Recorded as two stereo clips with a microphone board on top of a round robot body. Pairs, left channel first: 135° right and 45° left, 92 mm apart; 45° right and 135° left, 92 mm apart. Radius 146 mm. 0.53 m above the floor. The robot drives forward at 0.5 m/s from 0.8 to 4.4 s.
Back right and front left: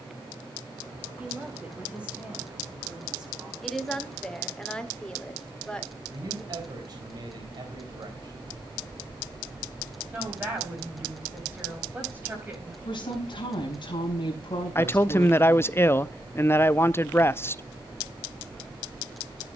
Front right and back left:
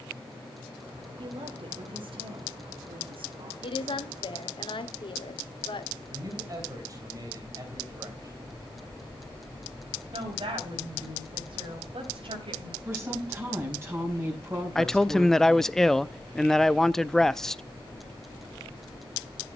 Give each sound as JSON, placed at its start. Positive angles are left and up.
{"t": 1.2, "sound": "a woman speaking", "azimuth_deg": 120, "distance_m": 4.0}
{"t": 3.6, "sound": "a woman speaking", "azimuth_deg": -45, "distance_m": 2.5}
{"t": 6.1, "sound": "a man speaking", "azimuth_deg": 85, "distance_m": 4.0}
{"t": 10.1, "sound": "a woman speaking", "azimuth_deg": 115, "distance_m": 4.5}
{"t": 12.8, "sound": "a woman speaking", "azimuth_deg": -165, "distance_m": 4.5}
{"t": 14.8, "sound": "a man speaking", "azimuth_deg": -125, "distance_m": 0.7}